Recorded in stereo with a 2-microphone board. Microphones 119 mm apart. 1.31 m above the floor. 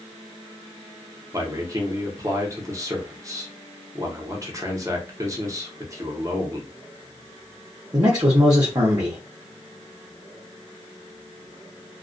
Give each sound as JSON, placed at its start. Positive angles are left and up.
{"t": 1.3, "sound": "a man speaking", "side_deg": -25, "distance_m": 0.8}
{"t": 7.9, "sound": "a man speaking", "side_deg": -35, "distance_m": 0.7}